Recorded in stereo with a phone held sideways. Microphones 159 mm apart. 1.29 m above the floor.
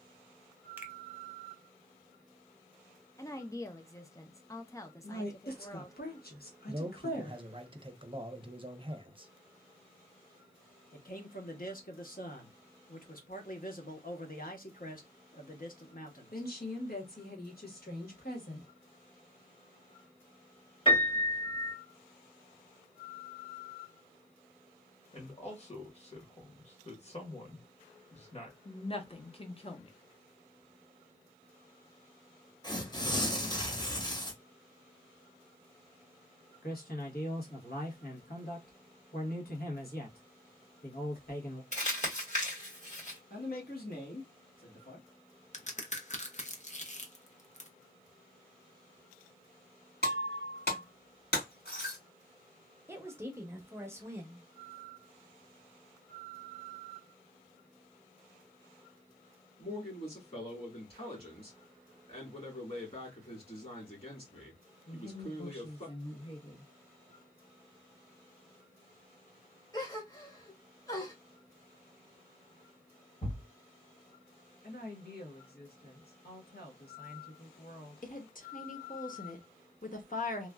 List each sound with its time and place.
0.8 s a finger snap: 10° right (ahead or behind), 0.6 m
3.2 s a woman speaking: 20° left (ahead or behind), 0.6 m
5.0 s a woman speaking: 75° left (ahead or behind), 1.0 m
6.7 s a man speaking: 35° right (ahead or behind), 0.6 m
10.9 s a man speaking: 60° left (ahead or behind), 0.9 m
16.3 s a woman speaking: 70° left (ahead or behind), 1.5 m
20.9 s a piano: 35° left (ahead or behind), 2 m
25.1 s a man speaking: 40° left (ahead or behind), 1.5 m
28.6 s a woman speaking: 35° left (ahead or behind), 0.8 m
32.6 s tearing paper: 25° left (ahead or behind), 1.0 m
36.6 s a man speaking: 70° left (ahead or behind), 1.1 m
41.7 s crumpling: 50° left (ahead or behind), 1.8 m
43.3 s a man speaking: 75° left (ahead or behind), 1.6 m
45.5 s a crack: 50° left (ahead or behind), 0.6 m
50.0 s breaking glass: 75° left (ahead or behind), 2.5 m
52.9 s a woman speaking: 15° right (ahead or behind), 0.8 m
59.6 s a man speaking: 40° left (ahead or behind), 2.0 m
64.9 s a woman speaking: 40° left (ahead or behind), 0.6 m
69.7 s a gasp: 20° left (ahead or behind), 1.3 m
73.2 s a thud: 70° left (ahead or behind), 2.5 m
74.6 s a woman speaking: 80° left, 1.1 m
78.0 s a woman speaking: 55° left (ahead or behind), 0.8 m